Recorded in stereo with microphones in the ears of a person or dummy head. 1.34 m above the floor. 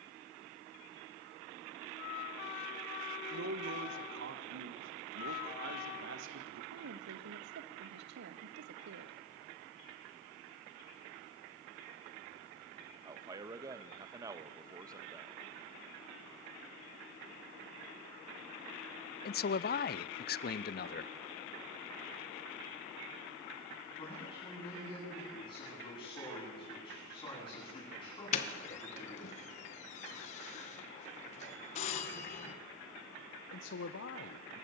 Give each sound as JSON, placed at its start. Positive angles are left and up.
{"t": 3.3, "sound": "a man speaking", "side_deg": -65, "distance_m": 1.5}
{"t": 6.7, "sound": "a woman speaking", "side_deg": -65, "distance_m": 1.5}
{"t": 13.1, "sound": "a man speaking", "side_deg": -20, "distance_m": 1.2}
{"t": 19.2, "sound": "a man speaking", "side_deg": 45, "distance_m": 0.5}
{"t": 24.0, "sound": "a man speaking", "side_deg": 25, "distance_m": 9.0}
{"t": 28.3, "sound": "a doorbell", "side_deg": 45, "distance_m": 1.9}
{"t": 33.5, "sound": "a man speaking", "side_deg": 65, "distance_m": 1.0}